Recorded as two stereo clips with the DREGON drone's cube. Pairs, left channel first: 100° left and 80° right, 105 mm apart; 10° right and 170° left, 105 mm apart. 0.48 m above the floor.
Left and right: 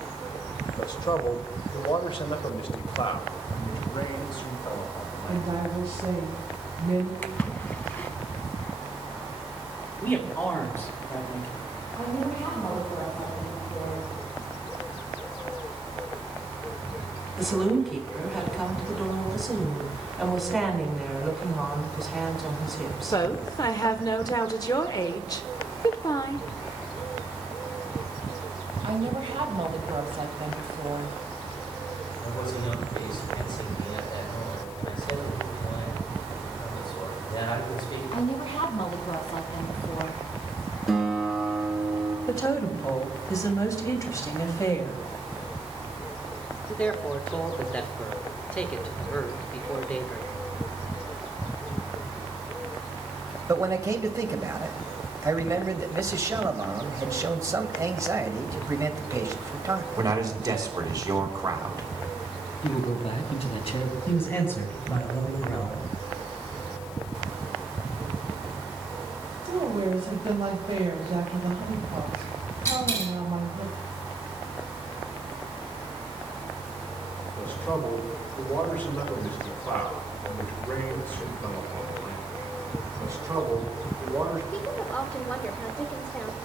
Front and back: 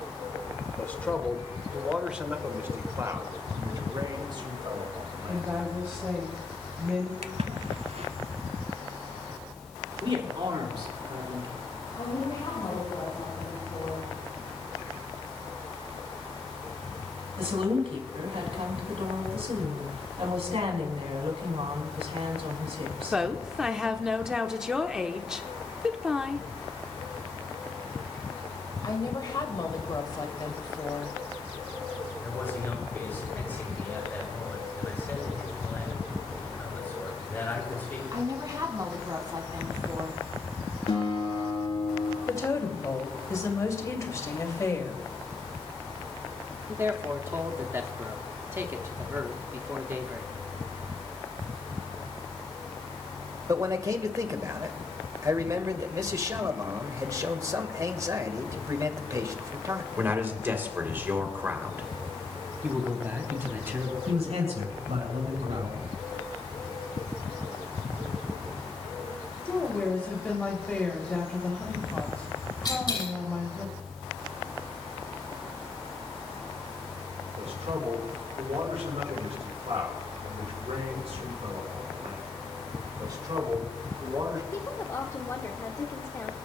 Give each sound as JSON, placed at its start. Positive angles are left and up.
{"t": 0.8, "sound": "a man speaking", "azimuth_deg": 60, "distance_m": 1.4}
{"t": 5.3, "sound": "a woman speaking", "azimuth_deg": -120, "distance_m": 3.0}
{"t": 7.2, "sound": "a splash", "azimuth_deg": 170, "distance_m": 0.8}
{"t": 10.0, "sound": "a man speaking", "azimuth_deg": 160, "distance_m": 2.0}
{"t": 11.9, "sound": "a woman speaking", "azimuth_deg": 25, "distance_m": 9.5}
{"t": 17.4, "sound": "a woman speaking", "azimuth_deg": -170, "distance_m": 4.5}
{"t": 23.1, "sound": "a woman speaking", "azimuth_deg": 90, "distance_m": 1.0}
{"t": 28.8, "sound": "a woman speaking", "azimuth_deg": -60, "distance_m": 1.8}
{"t": 32.2, "sound": "a man speaking", "azimuth_deg": 60, "distance_m": 7.5}
{"t": 38.1, "sound": "a woman speaking", "azimuth_deg": 115, "distance_m": 3.0}
{"t": 40.9, "sound": "a guitar", "azimuth_deg": 10, "distance_m": 4.5}
{"t": 42.3, "sound": "a woman speaking", "azimuth_deg": 45, "distance_m": 2.5}
{"t": 46.7, "sound": "a man speaking", "azimuth_deg": 155, "distance_m": 1.1}
{"t": 53.5, "sound": "a man speaking", "azimuth_deg": -135, "distance_m": 1.7}
{"t": 60.0, "sound": "a man speaking", "azimuth_deg": -125, "distance_m": 2.5}
{"t": 62.6, "sound": "a man speaking", "azimuth_deg": 100, "distance_m": 2.5}
{"t": 64.1, "sound": "a man speaking", "azimuth_deg": 170, "distance_m": 7.0}
{"t": 69.5, "sound": "a woman speaking", "azimuth_deg": -85, "distance_m": 2.5}
{"t": 72.7, "sound": "a dropped coin", "azimuth_deg": 35, "distance_m": 9.5}
{"t": 77.4, "sound": "a man speaking", "azimuth_deg": 170, "distance_m": 7.0}
{"t": 83.0, "sound": "a man speaking", "azimuth_deg": -140, "distance_m": 4.5}
{"t": 84.5, "sound": "a woman speaking", "azimuth_deg": 35, "distance_m": 1.1}